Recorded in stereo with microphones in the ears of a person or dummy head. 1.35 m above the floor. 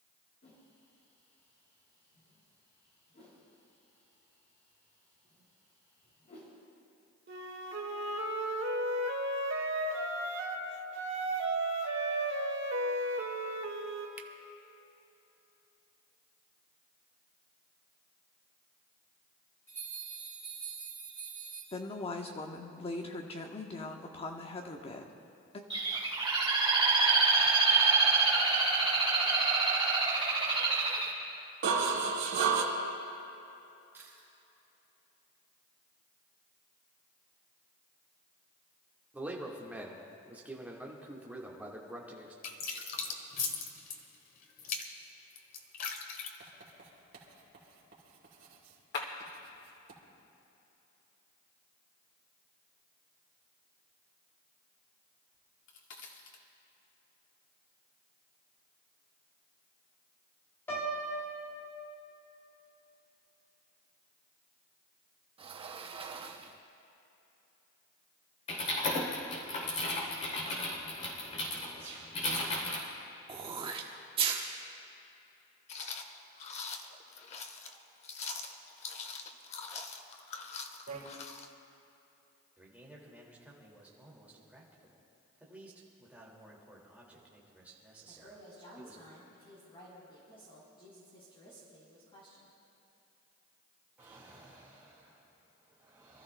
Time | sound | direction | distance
0.4 | a whoosh | 45° left (ahead or behind) | 5 m
7.3 | a flute | 60° right (ahead or behind) | 1.0 m
14.2 | a finger snap | 10° right (ahead or behind) | 1.2 m
19.7 | a bell | 15° left (ahead or behind) | 3.5 m
21.7 | a woman speaking | 30° left (ahead or behind) | 1.0 m
25.7 | a bird | 30° right (ahead or behind) | 1.6 m
31.6 | dishes clattering | 65° right (ahead or behind) | 1.3 m
33.9 | chewing | 10° right (ahead or behind) | 4 m
39.1 | a man speaking | 5° right (ahead or behind) | 1.6 m
42.4 | dripping | 50° left (ahead or behind) | 1.4 m
46.4 | writing | 70° right (ahead or behind) | 2.5 m
48.9 | a clap | 60° left (ahead or behind) | 2.5 m
55.3 | a crack | 70° left (ahead or behind) | 2 m
60.7 | a piano | 10° left (ahead or behind) | 2.5 m
65.4 | a sliding door | 30° right (ahead or behind) | 0.6 m
68.5 | typing on a keyboard | 40° left (ahead or behind) | 3 m
71.8 | a gunshot | 10° right (ahead or behind) | 5 m
73.3 | throat clearing | 25° right (ahead or behind) | 0.7 m
75.7 | chewing | 40° left (ahead or behind) | 1.2 m
80.9 | a bicycle bell | 75° right (ahead or behind) | 3 m
82.6 | a man speaking | 5° right (ahead or behind) | 2.5 m
88.1 | a woman speaking | 30° left (ahead or behind) | 3 m
94.0 | a drawer | 10° right (ahead or behind) | 5.5 m